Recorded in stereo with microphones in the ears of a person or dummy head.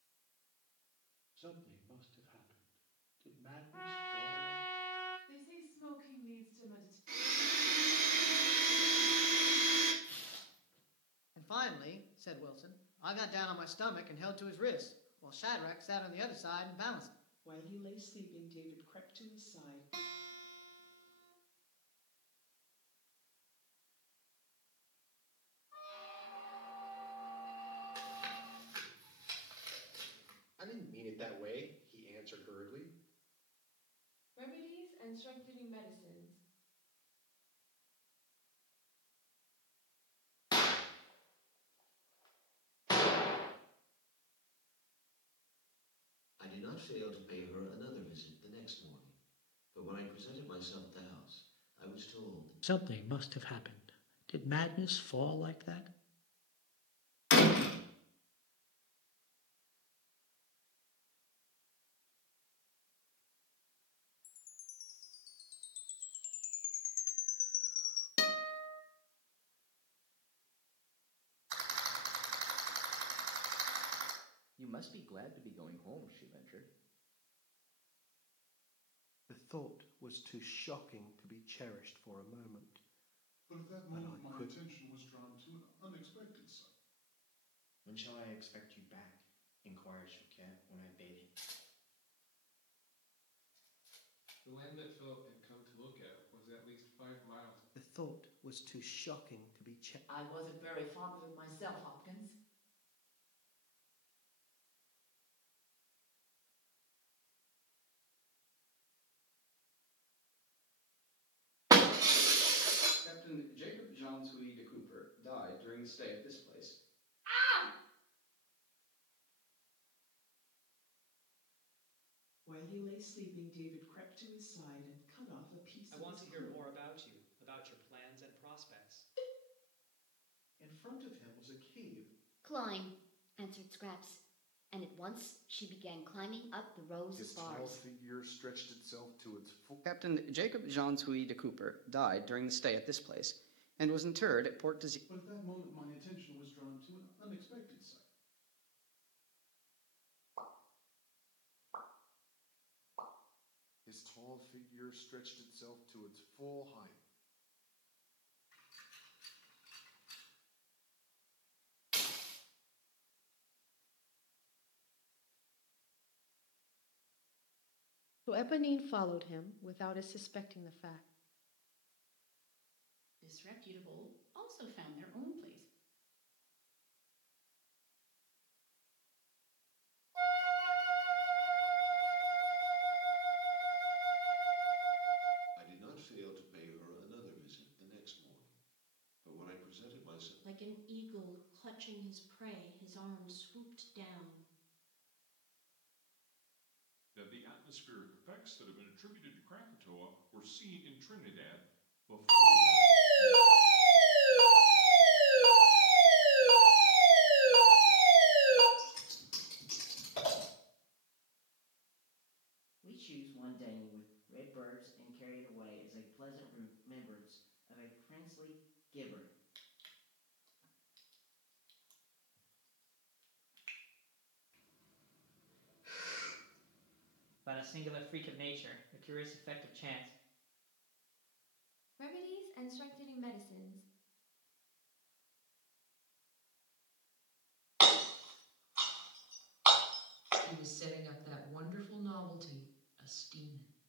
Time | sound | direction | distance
1.4 | a man speaking | 15° right (ahead or behind) | 2.5 m
3.7 | a trumpet | 15° left (ahead or behind) | 0.9 m
5.3 | a woman speaking | 55° left (ahead or behind) | 3.5 m
7.1 | a blender | 40° right (ahead or behind) | 1.9 m
10.0 | tearing paper | 5° left (ahead or behind) | 1.5 m
11.4 | a man speaking | 85° left | 0.9 m
17.4 | a woman speaking | 25° left (ahead or behind) | 2.5 m
19.9 | a guitar | 25° right (ahead or behind) | 1.9 m
25.7 | a squeak | 70° left (ahead or behind) | 5 m
27.9 | chewing | 15° right (ahead or behind) | 2.5 m
30.6 | a man speaking | 20° right (ahead or behind) | 3.5 m
34.4 | a woman speaking | 35° left (ahead or behind) | 5.5 m
40.5 | a gunshot | 25° left (ahead or behind) | 1.4 m
46.4 | a man speaking | 75° left (ahead or behind) | 3 m
52.6 | a man speaking | 65° left (ahead or behind) | 0.6 m
57.3 | a door slam | 75° left (ahead or behind) | 1.5 m
64.2 | a chime | 75° left (ahead or behind) | 0.5 m
68.2 | a guitar | 65° left (ahead or behind) | 1.0 m
71.5 | a rattle | 80° right | 4 m
74.6 | a man speaking | 20° right (ahead or behind) | 1.1 m
79.3 | a man speaking | 15° left (ahead or behind) | 0.7 m
83.5 | a man speaking | 65° left (ahead or behind) | 4 m
87.8 | a man speaking | 35° left (ahead or behind) | 2.0 m
91.4 | a camera shutter | 25° left (ahead or behind) | 5 m
94.5 | a man speaking | 85° left | 2.5 m
97.8 | a man speaking | 55° left (ahead or behind) | 0.8 m
100.1 | a woman speaking | 40° left (ahead or behind) | 4.5 m
111.7 | breaking glass | 15° right (ahead or behind) | 1.6 m
113.0 | a man speaking | 45° left (ahead or behind) | 3.5 m
117.3 | a shout | 75° right (ahead or behind) | 2 m
122.5 | a woman speaking | 50° left (ahead or behind) | 4.5 m
125.9 | a man speaking | 55° right (ahead or behind) | 2.5 m
129.2 | a cowbell | 65° left (ahead or behind) | 1.6 m
130.6 | a man speaking | 50° left (ahead or behind) | 4 m
132.4 | a woman speaking | centre (ahead or behind) | 1.5 m
137.2 | a man speaking | 20° left (ahead or behind) | 1.1 m
139.8 | a man speaking | 60° right (ahead or behind) | 0.6 m
145.1 | a man speaking | 45° left (ahead or behind) | 4 m
150.4 | a pop | 40° right (ahead or behind) | 2 m
153.9 | a man speaking | 30° left (ahead or behind) | 1.2 m
158.5 | a dropped coin | 65° left (ahead or behind) | 5.5 m
161.9 | dishes clattering | 10° right (ahead or behind) | 4 m
168.3 | a woman speaking | 50° left (ahead or behind) | 0.6 m
173.2 | a woman speaking | 45° right (ahead or behind) | 1.7 m
180.2 | a flute | 20° right (ahead or behind) | 2 m
185.6 | a man speaking | 75° right (ahead or behind) | 2.5 m
190.4 | a woman speaking | 75° right (ahead or behind) | 3 m
197.2 | a man speaking | 75° right (ahead or behind) | 1.8 m
202.3 | a fire alarm | 75° right (ahead or behind) | 3 m
208.8 | scissors | 45° left (ahead or behind) | 4.5 m
212.8 | a man speaking | 40° left (ahead or behind) | 1.8 m
219.6 | crushing | 20° right (ahead or behind) | 1.3 m
224.5 | breathing | 25° left (ahead or behind) | 5 m
227.5 | a man speaking | 50° right (ahead or behind) | 1.0 m
232.0 | a woman speaking | 70° left (ahead or behind) | 1.5 m
237.8 | hammering | 5° right (ahead or behind) | 3 m
240.4 | a woman speaking | 80° right | 4 m